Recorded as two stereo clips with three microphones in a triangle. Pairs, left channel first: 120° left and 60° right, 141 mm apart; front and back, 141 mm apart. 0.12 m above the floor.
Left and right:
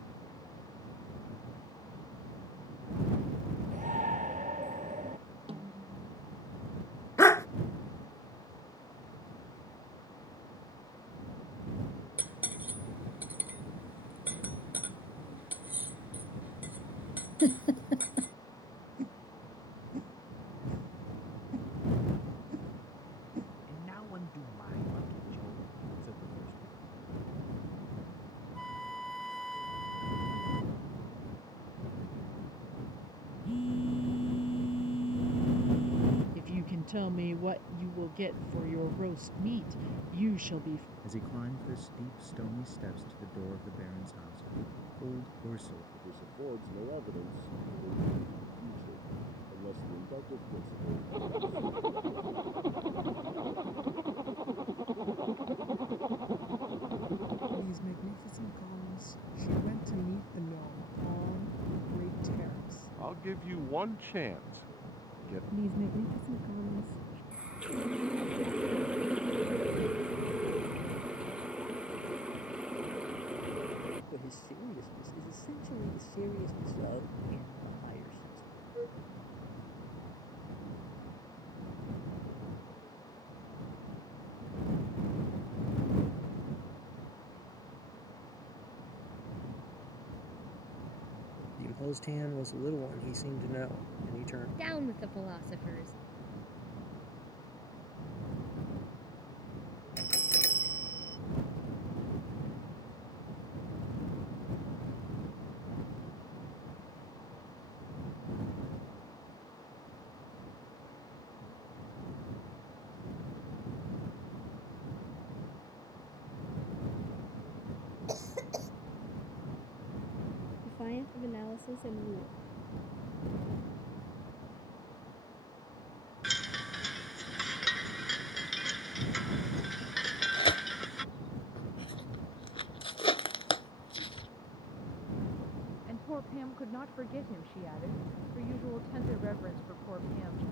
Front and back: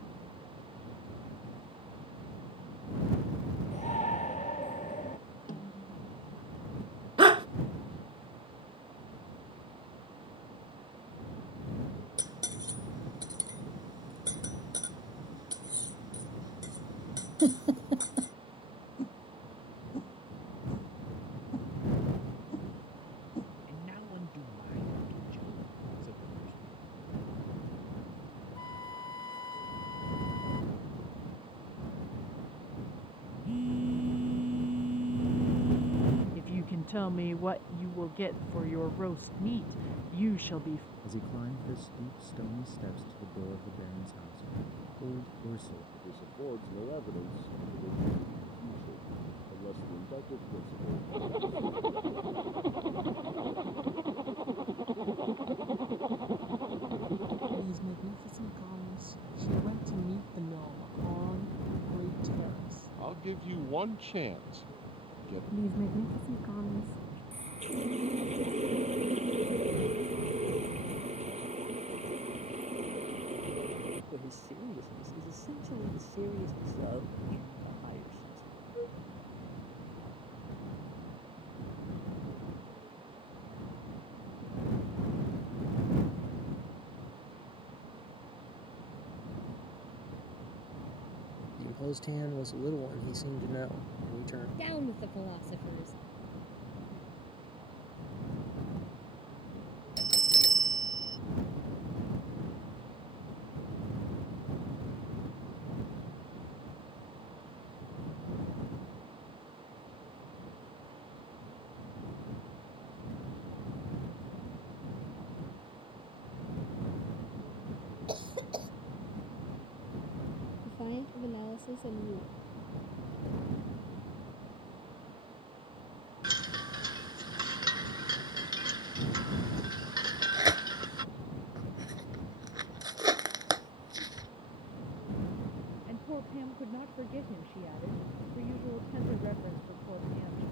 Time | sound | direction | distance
3.7 | a shout | 35° right | ?
5.5 | a snare drum | 15° right | ?
7.2 | a dog barking | 175° left | ?
12.2 | cutlery clinking | 130° right | ?
17.4 | a giggle | 135° left | ?
19.0 | a whoosh | 50° right | ?
23.7 | a man speaking | 165° right | ?
28.6 | a flute | 35° left | ?
33.4 | a phone buzzing | 165° left | ?
36.4 | a woman speaking | 75° right | ?
41.0 | a man speaking | 25° left | ?
45.9 | a man speaking | 35° right | ?
51.1 | a zipper | 120° right | ?
57.5 | a woman speaking | 130° left | ?
63.0 | a man speaking | 135° right | ?
65.5 | a woman speaking | 75° right | ?
67.3 | a running tap | 145° right | ?
74.1 | a man speaking | 145° left | ?
78.7 | a flute | 5° right | ?
91.6 | a man speaking | 55° left | ?
94.6 | a woman speaking | 20° left | ?
100.0 | a bell | 50° left | ?
118.1 | a cough | 125° right | ?
120.7 | a woman speaking | 45° left | ?
126.2 | a chime | 150° right | ?
130.1 | tearing paper | 140° left | ?
135.9 | a woman speaking | 155° right | ?